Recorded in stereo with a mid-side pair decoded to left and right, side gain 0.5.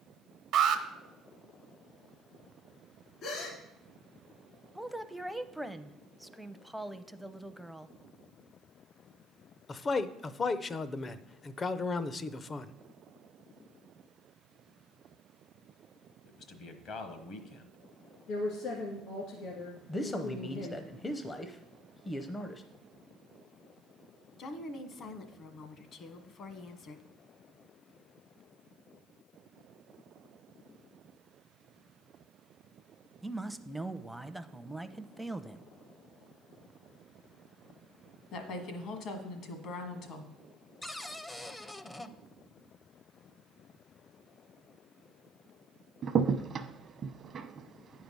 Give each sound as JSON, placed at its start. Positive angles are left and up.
{"t": 0.5, "sound": "an alarm", "azimuth_deg": -70, "distance_m": 0.9}
{"t": 3.2, "sound": "a gasp", "azimuth_deg": 70, "distance_m": 1.7}
{"t": 4.8, "sound": "a woman speaking", "azimuth_deg": 5, "distance_m": 0.6}
{"t": 9.7, "sound": "a man speaking", "azimuth_deg": 35, "distance_m": 0.5}
{"t": 16.2, "sound": "a man speaking", "azimuth_deg": 70, "distance_m": 1.2}
{"t": 18.3, "sound": "a woman speaking", "azimuth_deg": 70, "distance_m": 1.8}
{"t": 19.9, "sound": "a man speaking", "azimuth_deg": 30, "distance_m": 0.6}
{"t": 24.4, "sound": "a woman speaking", "azimuth_deg": 55, "distance_m": 1.1}
{"t": 33.2, "sound": "a man speaking", "azimuth_deg": 0, "distance_m": 0.6}
{"t": 38.3, "sound": "a woman speaking", "azimuth_deg": 70, "distance_m": 1.5}
{"t": 40.8, "sound": "a cupboard door", "azimuth_deg": 20, "distance_m": 0.6}
{"t": 46.0, "sound": "a crack", "azimuth_deg": -40, "distance_m": 0.8}